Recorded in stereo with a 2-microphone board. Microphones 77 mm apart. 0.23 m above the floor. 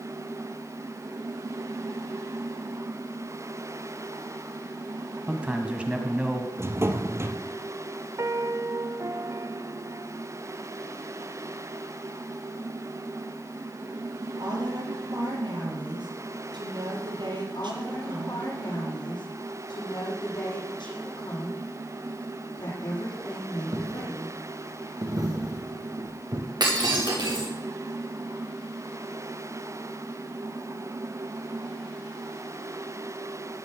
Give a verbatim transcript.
Sometimes there's never no all that are required now is to know the day all that are required now is to know the day which will come, that everything may be ready.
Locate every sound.
5.3 s a man speaking: 15° right (ahead or behind), 2.0 m
6.6 s a drawer: 35° right (ahead or behind), 1.4 m
8.2 s a piano: 40° right (ahead or behind), 0.8 m
14.4 s a woman speaking: 75° right (ahead or behind), 6.5 m
17.6 s a woman speaking: 75° left (ahead or behind), 9.5 m
23.7 s a dropped coin: 50° right (ahead or behind), 4 m
26.6 s breaking glass: 70° right (ahead or behind), 7.5 m